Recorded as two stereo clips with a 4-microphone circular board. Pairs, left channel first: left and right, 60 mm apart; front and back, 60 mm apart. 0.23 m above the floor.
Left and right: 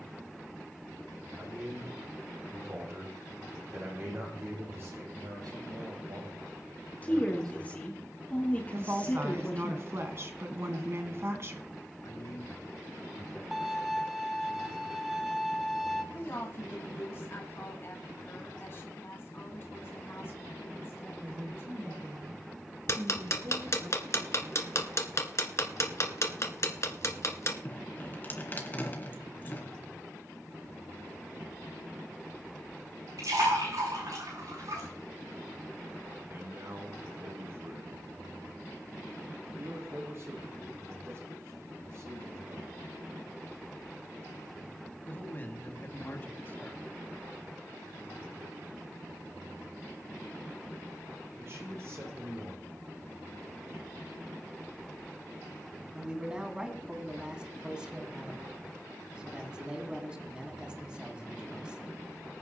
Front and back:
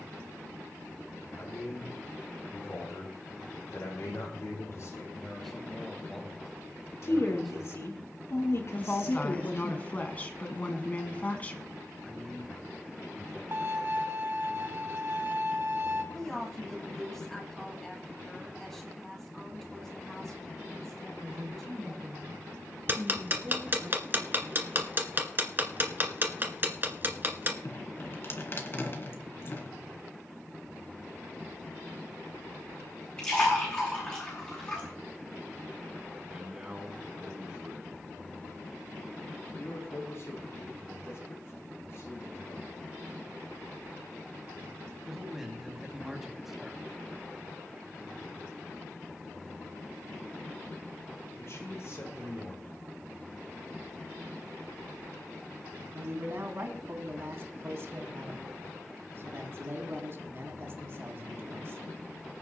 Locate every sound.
1.4 s a man speaking: 45° right, 6.5 m; by 5.0 s 40° right, 8.5 m
5.2 s a man speaking: 85° right, 8 m
7.0 s a woman speaking: 30° left, 3 m
8.7 s a woman speaking: 55° right, 1.9 m
12.0 s a man speaking: 80° left, 3 m
13.5 s a violin: 170° right, 1.4 m
16.1 s a woman speaking: 80° left, 1.9 m
21.2 s a woman speaking: 115° right, 2.5 m
22.9 s ticking: 130° left, 1.3 m
27.6 s dripping: 40° left, 2 m
33.2 s a splash: 75° right, 7 m
36.3 s a man speaking: 110° right, 1.9 m
39.5 s a man speaking: 40° right, 5.5 m
45.0 s a man speaking: 100° left, 1.8 m
51.4 s a man speaking: 40° right, 5.5 m
55.9 s a man speaking: 155° right, 2.5 m